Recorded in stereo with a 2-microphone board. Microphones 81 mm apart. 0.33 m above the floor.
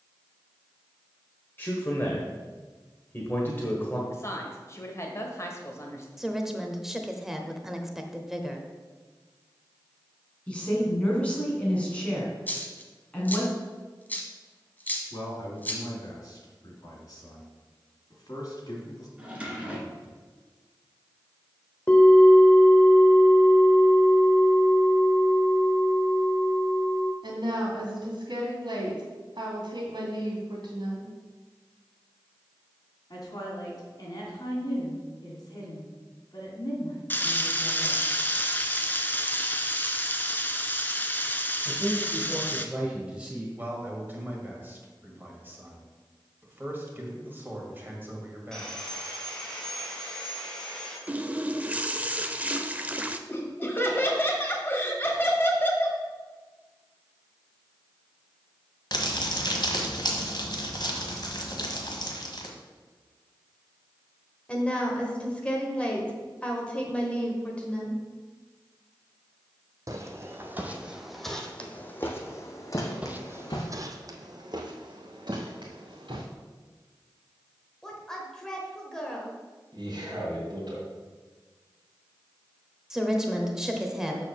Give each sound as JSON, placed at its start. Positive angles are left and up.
{"t": 1.6, "sound": "a man speaking", "side_deg": 25, "distance_m": 1.2}
{"t": 4.1, "sound": "a woman speaking", "side_deg": 35, "distance_m": 1.4}
{"t": 6.2, "sound": "a woman speaking", "side_deg": -5, "distance_m": 0.8}
{"t": 10.5, "sound": "a woman speaking", "side_deg": 15, "distance_m": 3.0}
{"t": 12.5, "sound": "a dropped coin", "side_deg": 20, "distance_m": 1.1}
{"t": 15.1, "sound": "a man speaking", "side_deg": 45, "distance_m": 3.0}
{"t": 19.2, "sound": "a drawer", "side_deg": -15, "distance_m": 1.8}
{"t": 21.9, "sound": "a bell", "side_deg": 15, "distance_m": 0.9}
{"t": 27.2, "sound": "a woman speaking", "side_deg": -65, "distance_m": 2.5}
{"t": 33.1, "sound": "a woman speaking", "side_deg": 45, "distance_m": 3.0}
{"t": 37.1, "sound": "frying", "side_deg": 25, "distance_m": 0.6}
{"t": 41.6, "sound": "a man speaking", "side_deg": -15, "distance_m": 1.6}
{"t": 43.6, "sound": "a man speaking", "side_deg": -25, "distance_m": 1.7}
{"t": 48.5, "sound": "sawing", "side_deg": 10, "distance_m": 2.0}
{"t": 51.1, "sound": "a running tap", "side_deg": -15, "distance_m": 0.5}
{"t": 53.3, "sound": "laughter", "side_deg": 25, "distance_m": 1.4}
{"t": 58.9, "sound": "crumpling", "side_deg": 60, "distance_m": 1.3}
{"t": 64.5, "sound": "a woman speaking", "side_deg": 15, "distance_m": 1.4}
{"t": 69.9, "sound": "footsteps", "side_deg": -40, "distance_m": 1.1}
{"t": 73.0, "sound": "footsteps", "side_deg": -15, "distance_m": 0.7}
{"t": 77.8, "sound": "a woman speaking", "side_deg": 5, "distance_m": 1.1}
{"t": 79.7, "sound": "a man speaking", "side_deg": -60, "distance_m": 2.5}
{"t": 82.9, "sound": "a woman speaking", "side_deg": -5, "distance_m": 1.0}